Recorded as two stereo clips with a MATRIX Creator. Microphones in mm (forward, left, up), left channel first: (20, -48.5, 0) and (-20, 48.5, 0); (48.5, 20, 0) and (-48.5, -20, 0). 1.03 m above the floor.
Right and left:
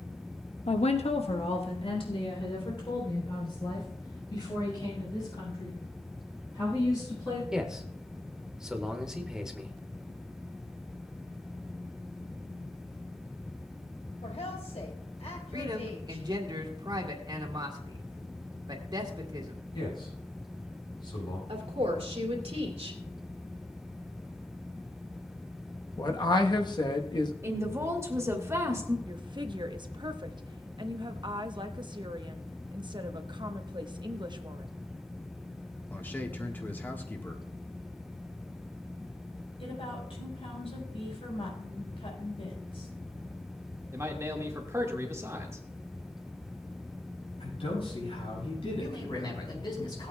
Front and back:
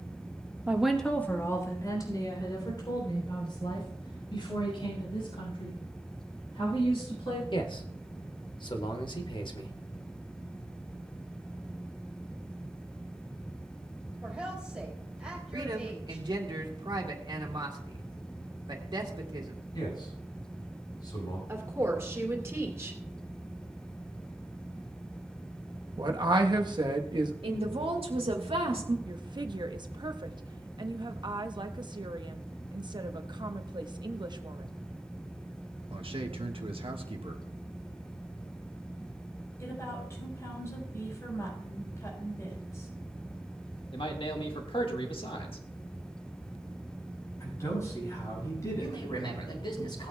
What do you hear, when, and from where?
0.7 s a woman speaking: 85° right, 0.9 m; by 7.4 s 15° right, 9 m
7.5 s a man speaking: 30° left, 1.2 m
14.2 s a woman speaking: 75° right, 5 m
15.5 s a man speaking: 160° left, 1.9 m
19.7 s a man speaking: 25° right, 6.5 m
21.5 s a woman speaking: 135° left, 2.5 m
26.0 s a man speaking: 115° right, 1.1 m
27.4 s a woman speaking: 175° left, 1.9 m
29.1 s a woman speaking: 155° left, 1.0 m
35.9 s a man speaking: 140° right, 1.3 m
39.6 s a woman speaking: 40° right, 4.5 m
43.9 s a man speaking: 50° left, 1.8 m
47.4 s a man speaking: 40° right, 6 m
48.8 s a man speaking: 25° right, 5 m